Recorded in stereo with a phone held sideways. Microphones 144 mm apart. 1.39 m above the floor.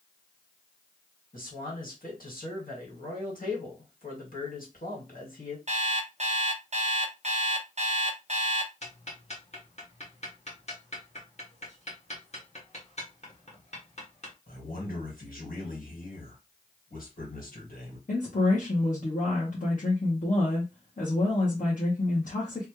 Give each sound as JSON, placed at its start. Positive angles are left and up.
{"t": 1.3, "sound": "a man speaking", "side_deg": 80, "distance_m": 1.8}
{"t": 5.7, "sound": "an alarm clock", "side_deg": -50, "distance_m": 0.7}
{"t": 8.8, "sound": "ticking", "side_deg": 50, "distance_m": 1.1}
{"t": 14.5, "sound": "a man speaking", "side_deg": 85, "distance_m": 1.7}
{"t": 18.1, "sound": "a woman speaking", "side_deg": 65, "distance_m": 0.9}